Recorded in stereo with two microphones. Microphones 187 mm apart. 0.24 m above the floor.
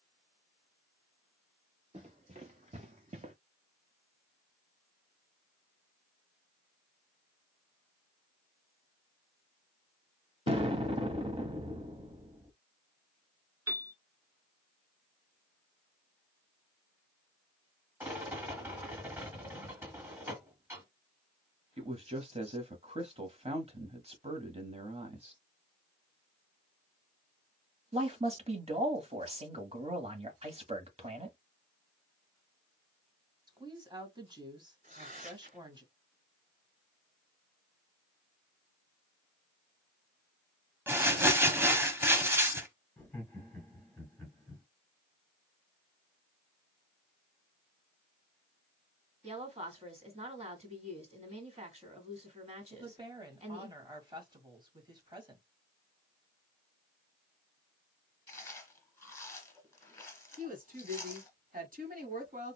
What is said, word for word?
It was just as if a crystal fountain had spurted in their eyes. Life must be dull for a single girl on your iceberg planet. Squeeze out the juice and fresh orange. Yellow phosphorus is not allowed to be used in the manufacture of lucifer matches. The Baron and honor the... our festivals with his present. He was too busy, had too many worthwhile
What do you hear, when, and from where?
1.9 s running footsteps: 40° right (ahead or behind), 2 m; by 3.4 s 35° right (ahead or behind), 1.0 m
10.5 s an explosion: 30° right (ahead or behind), 0.9 m
13.7 s a piano: 15° right (ahead or behind), 0.8 m
18.0 s a rattle: 10° right (ahead or behind), 2 m
21.8 s a man speaking: 35° right (ahead or behind), 1.2 m
27.9 s a man speaking: 35° right (ahead or behind), 1.5 m
33.5 s a woman speaking: 25° right (ahead or behind), 1.4 m
34.8 s tearing paper: 40° right (ahead or behind), 2.5 m
40.9 s crumpling: 15° right (ahead or behind), 0.9 m
43.0 s laughter: 5° left (ahead or behind), 1.8 m
49.2 s a woman speaking: 35° right (ahead or behind), 1.8 m
52.7 s a woman speaking: 25° right (ahead or behind), 1.5 m
58.3 s chewing: 15° left (ahead or behind), 1.8 m
60.4 s a woman speaking: 50° right (ahead or behind), 1.5 m